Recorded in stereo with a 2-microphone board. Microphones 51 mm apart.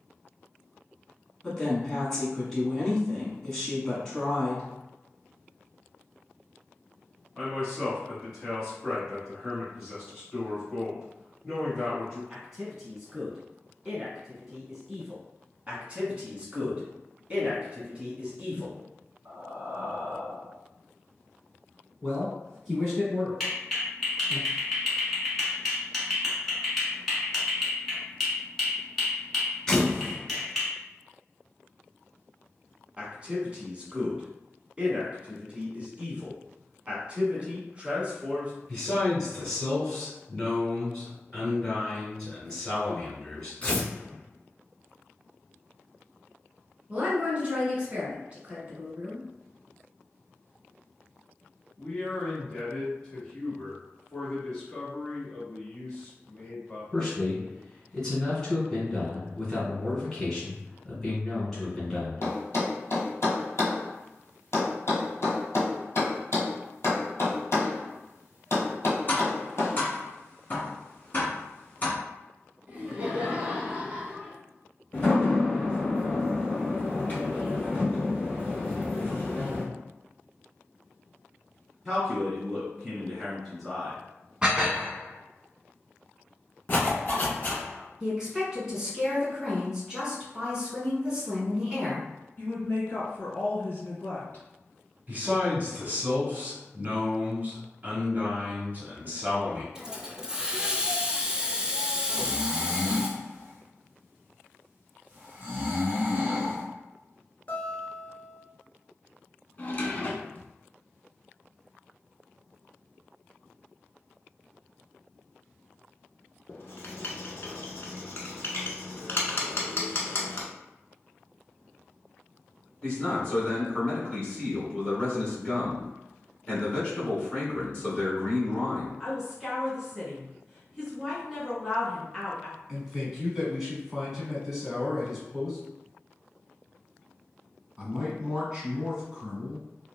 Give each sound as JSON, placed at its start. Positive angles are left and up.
{"t": 1.4, "sound": "a woman speaking", "side_deg": 15, "distance_m": 1.3}
{"t": 7.3, "sound": "a man speaking", "side_deg": 5, "distance_m": 1.5}
{"t": 12.3, "sound": "a man speaking", "side_deg": -5, "distance_m": 1.3}
{"t": 15.7, "sound": "a man speaking", "side_deg": -25, "distance_m": 1.3}
{"t": 19.2, "sound": "breathing", "side_deg": -40, "distance_m": 1.1}
{"t": 22.0, "sound": "a man speaking", "side_deg": 0, "distance_m": 1.2}
{"t": 23.4, "sound": "a clap", "side_deg": 5, "distance_m": 1.2}
{"t": 29.7, "sound": "a camera shutter", "side_deg": 15, "distance_m": 1.0}
{"t": 33.0, "sound": "a man speaking", "side_deg": -25, "distance_m": 1.0}
{"t": 38.7, "sound": "a man speaking", "side_deg": 10, "distance_m": 1.3}
{"t": 43.6, "sound": "tearing paper", "side_deg": 25, "distance_m": 1.2}
{"t": 46.9, "sound": "a woman speaking", "side_deg": -25, "distance_m": 1.2}
{"t": 51.8, "sound": "a man speaking", "side_deg": 20, "distance_m": 1.1}
{"t": 56.9, "sound": "a man speaking", "side_deg": 10, "distance_m": 1.8}
{"t": 62.2, "sound": "a thud", "side_deg": 55, "distance_m": 1.3}
{"t": 69.1, "sound": "tapping", "side_deg": 35, "distance_m": 1.4}
{"t": 72.7, "sound": "laughter", "side_deg": -30, "distance_m": 1.2}
{"t": 74.9, "sound": "a door slam", "side_deg": 35, "distance_m": 1.6}
{"t": 81.8, "sound": "a man speaking", "side_deg": 0, "distance_m": 1.7}
{"t": 84.4, "sound": "dishes clattering", "side_deg": -20, "distance_m": 0.9}
{"t": 86.7, "sound": "a zipper", "side_deg": 35, "distance_m": 1.3}
{"t": 88.0, "sound": "a woman speaking", "side_deg": -10, "distance_m": 1.7}
{"t": 92.4, "sound": "a woman speaking", "side_deg": 40, "distance_m": 1.4}
{"t": 95.1, "sound": "a man speaking", "side_deg": -35, "distance_m": 1.3}
{"t": 99.8, "sound": "a hiss", "side_deg": -15, "distance_m": 0.6}
{"t": 102.1, "sound": "snoring", "side_deg": -35, "distance_m": 1.3}
{"t": 107.5, "sound": "a guitar", "side_deg": 35, "distance_m": 0.9}
{"t": 109.6, "sound": "a drawer", "side_deg": 40, "distance_m": 0.6}
{"t": 116.5, "sound": "writing", "side_deg": 50, "distance_m": 0.7}
{"t": 122.8, "sound": "a man speaking", "side_deg": 25, "distance_m": 1.6}
{"t": 129.0, "sound": "a woman speaking", "side_deg": -5, "distance_m": 1.8}
{"t": 132.7, "sound": "a man speaking", "side_deg": -10, "distance_m": 1.2}
{"t": 137.8, "sound": "a man speaking", "side_deg": -15, "distance_m": 1.5}